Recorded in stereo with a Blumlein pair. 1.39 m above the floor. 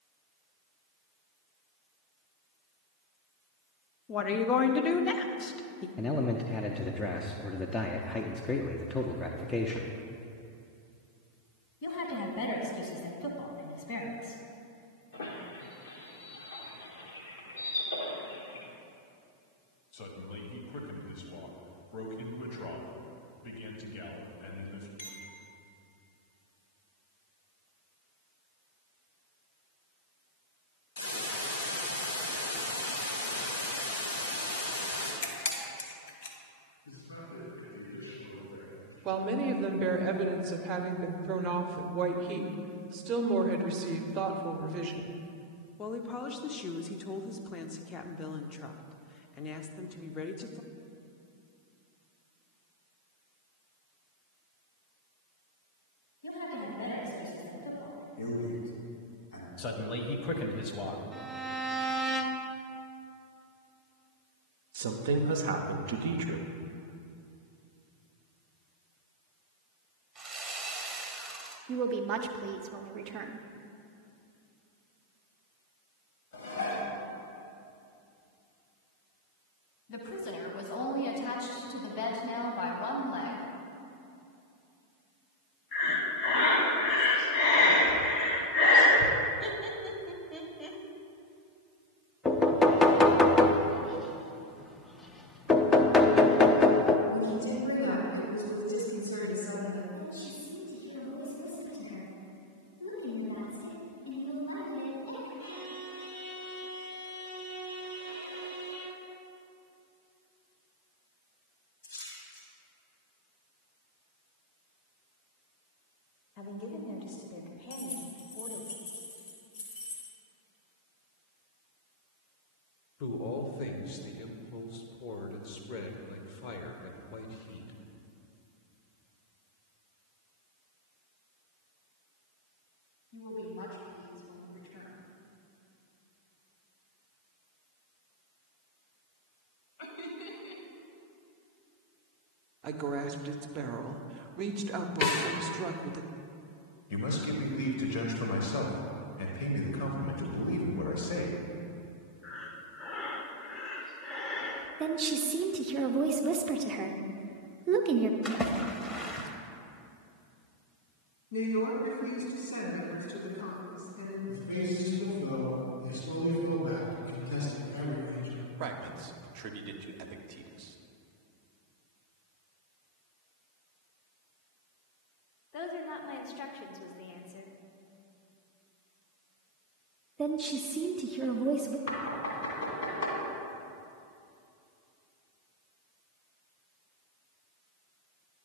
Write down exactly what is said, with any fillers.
What are you going to do next? An element added to the dress or to the diet heightens greatly the total gratification. You'll have to have better excuses than football and experiments. Suddenly he quickened his walk, broke into a trot, began to gallop, and in the future. While many of them bear evidence of having been thrown off at white heat, still more had received thoughtful revision. While he polished the shoes, he told his plans to Captain Bill and Trot, and asked them to be ready to fly. Suddenly he quickened his walk. Something has happened to Dietrich. You will be much pleased when we return. The prisoner was only attached to the bed now by one leg. Having given notice to their companion, orderly, through all things the impulse poured and spread like fire at white heat. You will be much pleased when we return. I grasped its barrel, reached upward, and struck with it. You must give me leave to judge for myself, and pay me the compliment to believe in what I say. Then she seemed to hear a voice whisper to her, "Look in your..." May the Lord be pleased to send her to the commons, and the faces of flow, they slowly flow back, contesting every region. Fragments attributed to Epictetus. Those are not my instructions, was the answer. Then she seemed to hear a voice with...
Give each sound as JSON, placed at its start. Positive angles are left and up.
{"t": 4.1, "sound": "a woman speaking", "azimuth_deg": 30, "distance_m": 0.6}
{"t": 6.0, "sound": "a man speaking", "azimuth_deg": 15, "distance_m": 0.5}
{"t": 11.8, "sound": "a woman speaking", "azimuth_deg": 50, "distance_m": 1.2}
{"t": 15.1, "sound": "a squeak", "azimuth_deg": 70, "distance_m": 1.1}
{"t": 19.9, "sound": "a man speaking", "azimuth_deg": 45, "distance_m": 1.1}
{"t": 25.0, "sound": "a clink", "azimuth_deg": 70, "distance_m": 1.4}
{"t": 31.0, "sound": "a hiss", "azimuth_deg": 70, "distance_m": 1.7}
{"t": 35.2, "sound": "a camera shutter", "azimuth_deg": 65, "distance_m": 0.8}
{"t": 36.9, "sound": "a man speaking", "azimuth_deg": 70, "distance_m": 2.0}
{"t": 39.0, "sound": "a woman speaking", "azimuth_deg": -35, "distance_m": 0.8}
{"t": 45.8, "sound": "a woman speaking", "azimuth_deg": 25, "distance_m": 0.6}
{"t": 56.2, "sound": "a woman speaking", "azimuth_deg": 65, "distance_m": 1.6}
{"t": 58.2, "sound": "a man speaking", "azimuth_deg": 65, "distance_m": 1.6}
{"t": 59.6, "sound": "a man speaking", "azimuth_deg": 35, "distance_m": 1.0}
{"t": 61.1, "sound": "a violin", "azimuth_deg": -5, "distance_m": 0.5}
{"t": 64.8, "sound": "a woman speaking", "azimuth_deg": -60, "distance_m": 0.5}
{"t": 70.2, "sound": "sawing", "azimuth_deg": -10, "distance_m": 0.8}
{"t": 71.7, "sound": "a woman speaking", "azimuth_deg": -35, "distance_m": 0.6}
{"t": 76.3, "sound": "dishes clattering", "azimuth_deg": 65, "distance_m": 1.5}
{"t": 79.9, "sound": "a woman speaking", "azimuth_deg": 50, "distance_m": 1.2}
{"t": 85.7, "sound": "breathing", "azimuth_deg": 40, "distance_m": 1.1}
{"t": 89.4, "sound": "laughter", "azimuth_deg": 0, "distance_m": 0.8}
{"t": 92.2, "sound": "knocking", "azimuth_deg": 15, "distance_m": 0.5}
{"t": 97.1, "sound": "a woman speaking", "azimuth_deg": 70, "distance_m": 1.7}
{"t": 99.9, "sound": "a woman speaking", "azimuth_deg": 70, "distance_m": 1.9}
{"t": 105.4, "sound": "a violin", "azimuth_deg": 65, "distance_m": 1.8}
{"t": 111.8, "sound": "a splash", "azimuth_deg": 70, "distance_m": 1.7}
{"t": 116.4, "sound": "a woman speaking", "azimuth_deg": 40, "distance_m": 0.9}
{"t": 117.7, "sound": "keys jangling", "azimuth_deg": 60, "distance_m": 1.2}
{"t": 123.0, "sound": "a man speaking", "azimuth_deg": 45, "distance_m": 0.9}
{"t": 133.1, "sound": "a woman speaking", "azimuth_deg": 60, "distance_m": 1.4}
{"t": 139.8, "sound": "laughter", "azimuth_deg": 50, "distance_m": 1.1}
{"t": 142.6, "sound": "a woman speaking", "azimuth_deg": -35, "distance_m": 0.7}
{"t": 145.0, "sound": "a snare drum", "azimuth_deg": 40, "distance_m": 0.9}
{"t": 146.9, "sound": "a man speaking", "azimuth_deg": 55, "distance_m": 1.1}
{"t": 152.2, "sound": "breathing", "azimuth_deg": 20, "distance_m": 0.7}
{"t": 154.8, "sound": "a woman speaking", "azimuth_deg": -30, "distance_m": 0.7}
{"t": 158.2, "sound": "a splash", "azimuth_deg": 15, "distance_m": 0.8}
{"t": 161.3, "sound": "a woman speaking", "azimuth_deg": 60, "distance_m": 1.6}
{"t": 164.3, "sound": "a man speaking", "azimuth_deg": 70, "distance_m": 2.0}
{"t": 168.6, "sound": "a man speaking", "azimuth_deg": -45, "distance_m": 0.7}
{"t": 175.5, "sound": "a woman speaking", "azimuth_deg": 45, "distance_m": 0.8}
{"t": 180.2, "sound": "a woman speaking", "azimuth_deg": -10, "distance_m": 0.5}
{"t": 181.9, "sound": "knocking", "azimuth_deg": 65, "distance_m": 1.7}